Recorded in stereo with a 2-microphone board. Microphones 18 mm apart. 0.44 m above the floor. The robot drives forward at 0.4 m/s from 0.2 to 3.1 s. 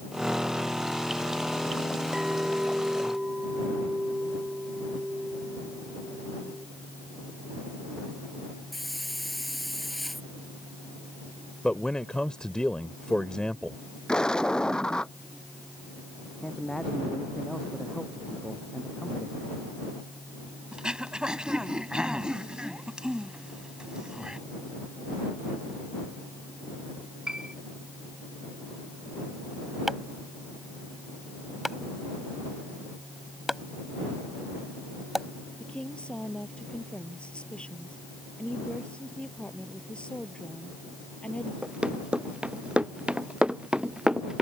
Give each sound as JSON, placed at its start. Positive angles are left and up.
{"t": 2.1, "sound": "a clink", "side_deg": -50}
{"t": 8.7, "sound": "a hiss", "side_deg": -5}
{"t": 11.6, "sound": "a man speaking", "side_deg": 55}
{"t": 14.1, "sound": "an explosion", "side_deg": 45}
{"t": 16.4, "sound": "a man speaking", "side_deg": 40}
{"t": 20.7, "sound": "throat clearing", "side_deg": -55}
{"t": 27.3, "sound": "a piano", "side_deg": -40}
{"t": 29.9, "sound": "chopping", "side_deg": -10}
{"t": 35.6, "sound": "a woman speaking", "side_deg": 80}
{"t": 41.6, "sound": "running footsteps", "side_deg": -80}